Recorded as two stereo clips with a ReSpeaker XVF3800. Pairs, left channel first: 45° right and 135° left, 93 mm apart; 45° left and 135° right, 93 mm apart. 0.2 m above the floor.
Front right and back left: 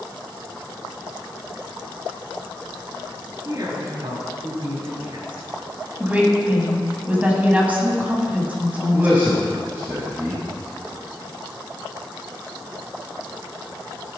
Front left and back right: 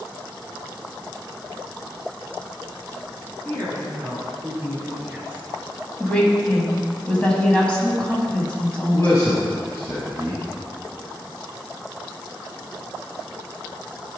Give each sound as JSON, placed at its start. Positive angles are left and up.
{"t": 3.5, "sound": "a woman speaking", "azimuth_deg": 110, "distance_m": 1.7}
{"t": 6.0, "sound": "a woman speaking", "azimuth_deg": 100, "distance_m": 1.4}
{"t": 8.9, "sound": "a man speaking", "azimuth_deg": 80, "distance_m": 1.5}